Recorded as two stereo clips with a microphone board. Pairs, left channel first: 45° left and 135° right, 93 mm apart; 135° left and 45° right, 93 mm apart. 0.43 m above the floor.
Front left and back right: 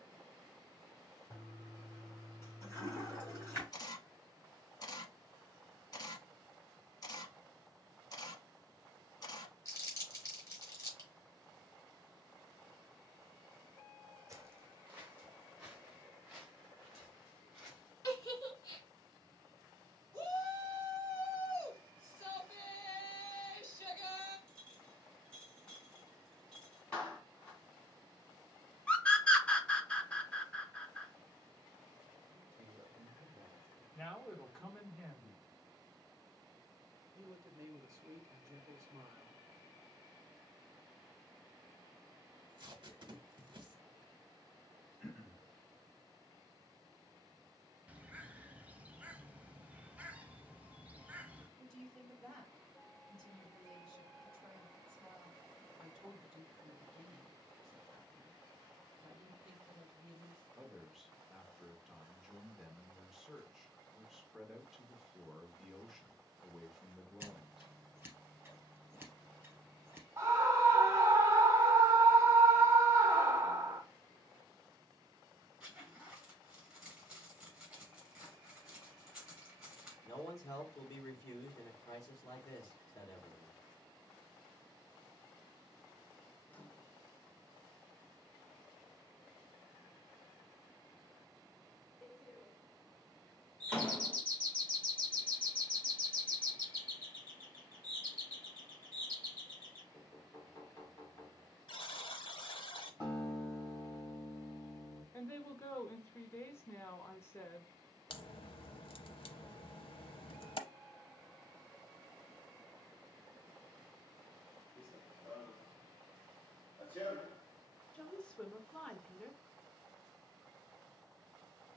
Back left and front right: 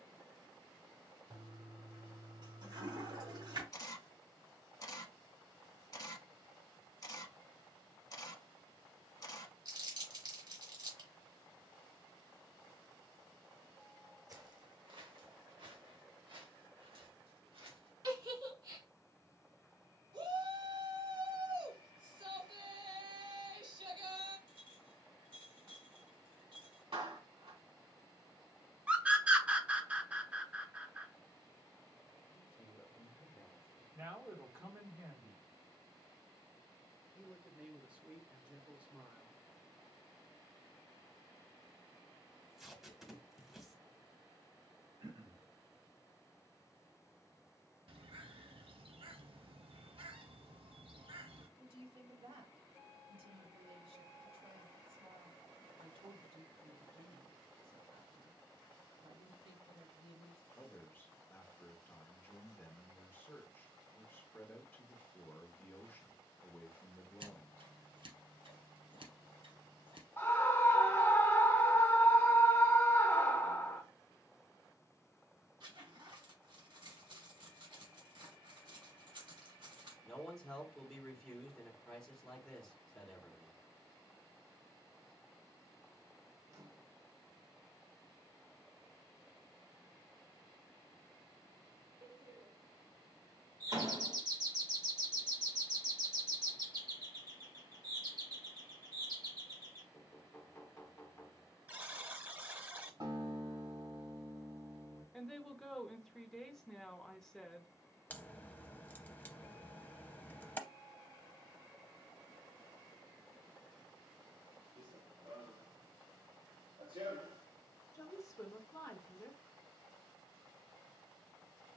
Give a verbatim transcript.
Now it'll come in handy. He looked at me with a sweet and gentle smile. What do you think of that? Continued her ladyship with a triumphant smile. I told the Duke from the beginning, said Daphne. Why do you think that I've really... Others, after a time, joined them in their search, which spread out to the floor of the ocean, away from the dwellings. No one's help will be refused in a crisis like this, said Everly. And they will go in three days now, I said. Shall we swim or fly, Peter?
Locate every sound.
1.3 s a toilet flushing: 20° right, 3 m
3.7 s a camera shutter: 90° left, 0.7 m
9.7 s crumpling: 15° right, 2 m
14.3 s footsteps: 85° right, 0.9 m; by 17.9 s 40° right, 3.5 m
18.0 s a giggle: 5° right, 1.3 m
20.1 s a shout: 20° right, 3 m
24.5 s a clink: 35° right, 1.7 m
26.9 s a clap: 30° right, 3 m
28.9 s a scream: 5° right, 0.8 m
32.3 s a man speaking: 175° right, 1.1 m
33.9 s a man speaking: 40° right, 1.4 m
37.1 s a man speaking: 115° right, 1.0 m
42.3 s tape being pulled: 130° right, 1.0 m
45.0 s throat clearing: 40° right, 1.8 m
47.9 s a bird: 60° right, 0.6 m
51.6 s a woman speaking: 40° right, 3 m
55.8 s a woman speaking: 45° right, 3.5 m
60.5 s a man speaking: 140° left, 1.0 m
67.2 s scissors: 65° right, 1.8 m
70.2 s a scream: 175° right, 1.2 m
75.6 s a zipper: 55° right, 2.5 m
80.0 s a man speaking: 55° left, 1.1 m
86.5 s a microwave: 20° right, 0.8 m
92.0 s a door slam: 35° right, 1.2 m
93.6 s a doorbell: 20° right, 3 m
99.9 s knocking: 85° left, 1.6 m
101.7 s a buzzer: 25° left, 1.1 m
103.0 s a guitar: 15° right, 2.5 m
105.1 s a woman speaking: 55° left, 0.8 m
108.1 s a crack: 65° left, 0.6 m
114.8 s running footsteps: 35° right, 3 m; by 117.4 s 15° right, 1.3 m
117.9 s a woman speaking: 120° left, 1.0 m